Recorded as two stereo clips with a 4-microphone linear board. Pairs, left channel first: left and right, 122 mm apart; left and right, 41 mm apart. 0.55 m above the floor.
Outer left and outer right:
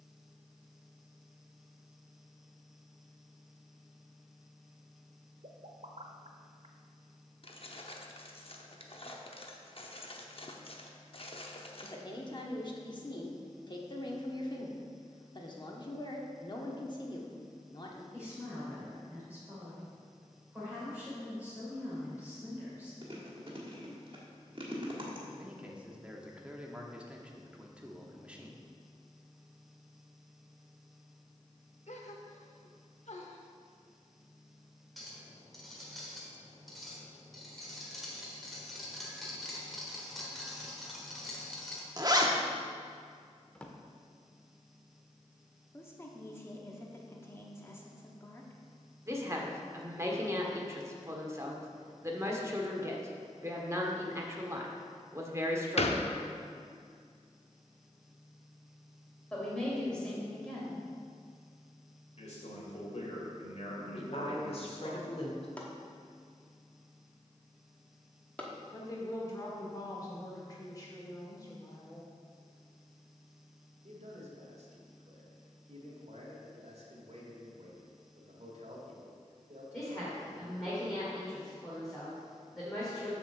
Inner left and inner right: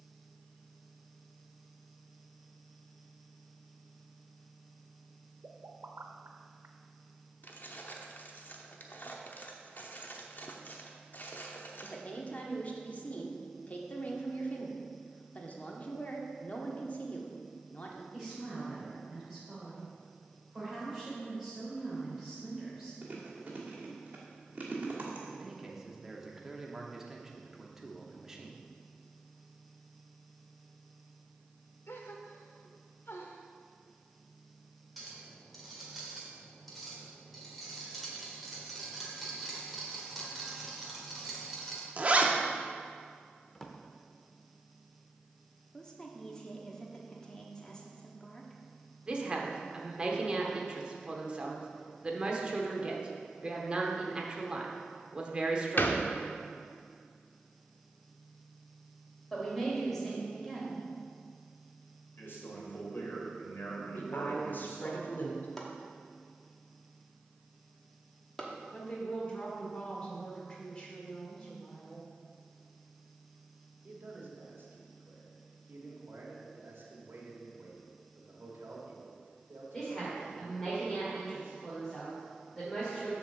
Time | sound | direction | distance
5.4 | a pop | 70° right (ahead or behind) | 0.6 m
7.4 | keys jangling | 50° left (ahead or behind) | 0.7 m
11.8 | a woman speaking | 40° left (ahead or behind) | 1.0 m
18.1 | a woman speaking | 15° right (ahead or behind) | 2.5 m
23.0 | chewing | 40° right (ahead or behind) | 1.4 m
25.3 | a man speaking | 10° right (ahead or behind) | 0.8 m
31.9 | a gasp | 70° left (ahead or behind) | 0.8 m
35.0 | a clink | centre (ahead or behind) | 1.4 m
42.0 | a zipper | 30° right (ahead or behind) | 0.6 m
43.5 | a drawer | 10° left (ahead or behind) | 0.7 m
45.7 | a woman speaking | 20° left (ahead or behind) | 1.0 m
49.1 | a woman speaking | 25° right (ahead or behind) | 1.1 m
55.8 | a thud | 60° left (ahead or behind) | 0.5 m
59.3 | a woman speaking | 5° left (ahead or behind) | 2.5 m
62.2 | a man speaking | 70° left (ahead or behind) | 2 m
64.0 | a woman speaking | 55° left (ahead or behind) | 1.3 m
65.6 | chopping | 10° left (ahead or behind) | 1.0 m
68.7 | a woman speaking | 30° left (ahead or behind) | 1.8 m
73.8 | a man speaking | 60° right (ahead or behind) | 1.4 m
79.7 | a woman speaking | 5° left (ahead or behind) | 1.7 m